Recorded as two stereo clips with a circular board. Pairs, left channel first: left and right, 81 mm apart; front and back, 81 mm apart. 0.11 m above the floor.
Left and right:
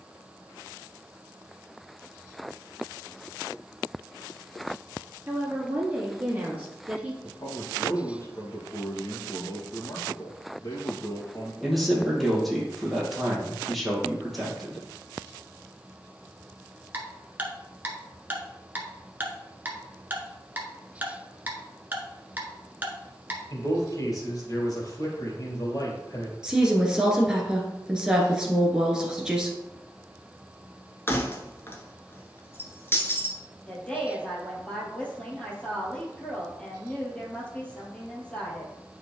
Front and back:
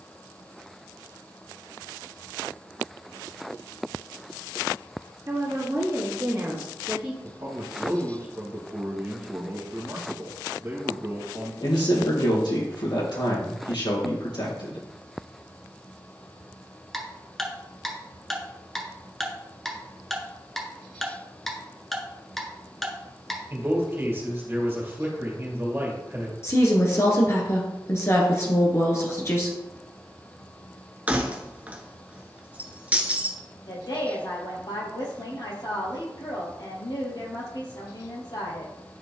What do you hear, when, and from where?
5.3 s a woman speaking: 140° right, 2.5 m; by 7.1 s 130° right, 1.7 m
7.2 s a man speaking: 125° left, 1.9 m
11.6 s a man speaking: straight ahead, 3.5 m
16.9 s ticking: 80° right, 1.2 m
23.5 s a man speaking: 125° left, 3 m
26.4 s a woman speaking: 15° right, 1.4 m
31.1 s keys jangling: 120° left, 1.0 m
33.7 s a woman speaking: 15° left, 2.5 m